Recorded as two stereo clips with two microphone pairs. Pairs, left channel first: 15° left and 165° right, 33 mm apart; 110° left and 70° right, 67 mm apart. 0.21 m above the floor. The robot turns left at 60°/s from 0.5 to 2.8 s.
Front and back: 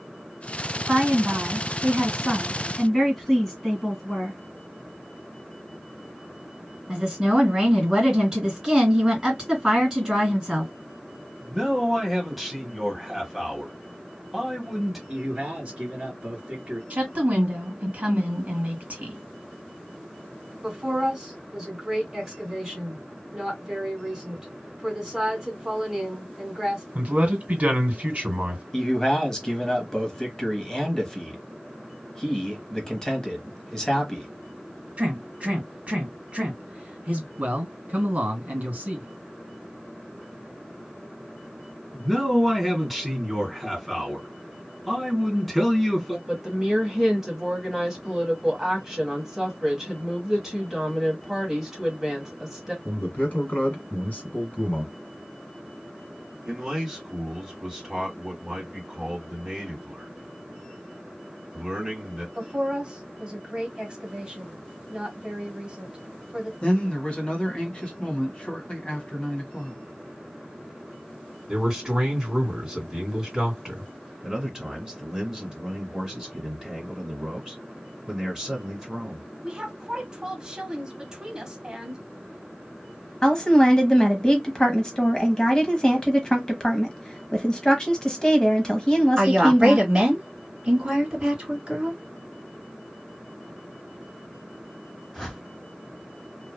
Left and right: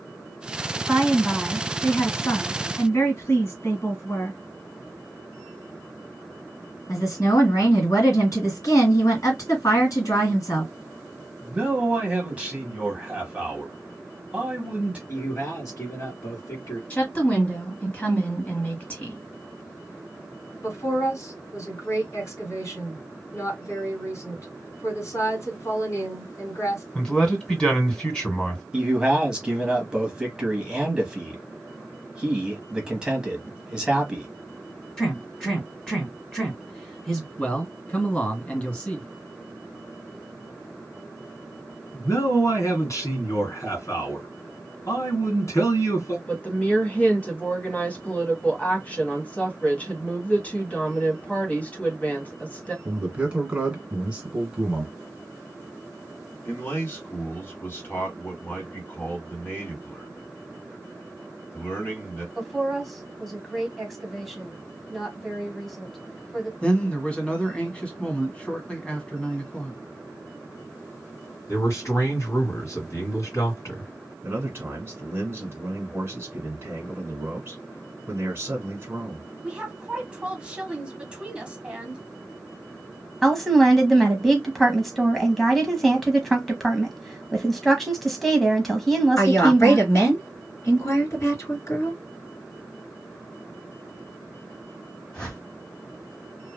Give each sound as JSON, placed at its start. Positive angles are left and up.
{"t": 0.9, "sound": "a woman speaking", "azimuth_deg": -150, "distance_m": 1.7}
{"t": 6.9, "sound": "a woman speaking", "azimuth_deg": 120, "distance_m": 2.5}
{"t": 11.4, "sound": "a man speaking", "azimuth_deg": -90, "distance_m": 1.4}
{"t": 15.1, "sound": "a man speaking", "azimuth_deg": 135, "distance_m": 1.7}
{"t": 16.9, "sound": "a woman speaking", "azimuth_deg": 170, "distance_m": 2.0}
{"t": 20.6, "sound": "a woman speaking", "azimuth_deg": 125, "distance_m": 2.5}
{"t": 26.9, "sound": "a man speaking", "azimuth_deg": 175, "distance_m": 2.5}
{"t": 28.7, "sound": "a man speaking", "azimuth_deg": -15, "distance_m": 1.1}
{"t": 35.0, "sound": "a man speaking", "azimuth_deg": 180, "distance_m": 1.7}
{"t": 37.4, "sound": "a man speaking", "azimuth_deg": 175, "distance_m": 2.0}
{"t": 41.9, "sound": "a man speaking", "azimuth_deg": 110, "distance_m": 2.0}
{"t": 46.3, "sound": "a woman speaking", "azimuth_deg": 135, "distance_m": 1.4}
{"t": 52.9, "sound": "a man speaking", "azimuth_deg": 0, "distance_m": 1.5}
{"t": 56.5, "sound": "a man speaking", "azimuth_deg": 125, "distance_m": 1.9}
{"t": 62.4, "sound": "a woman speaking", "azimuth_deg": -165, "distance_m": 1.2}
{"t": 66.6, "sound": "a man speaking", "azimuth_deg": 50, "distance_m": 1.3}
{"t": 71.5, "sound": "a man speaking", "azimuth_deg": 125, "distance_m": 2.5}
{"t": 74.2, "sound": "a man speaking", "azimuth_deg": -100, "distance_m": 1.2}
{"t": 79.4, "sound": "a woman speaking", "azimuth_deg": -130, "distance_m": 1.1}
{"t": 83.2, "sound": "a woman speaking", "azimuth_deg": 30, "distance_m": 1.0}
{"t": 89.2, "sound": "a woman speaking", "azimuth_deg": 140, "distance_m": 2.0}
{"t": 95.1, "sound": "a whoosh", "azimuth_deg": 80, "distance_m": 1.4}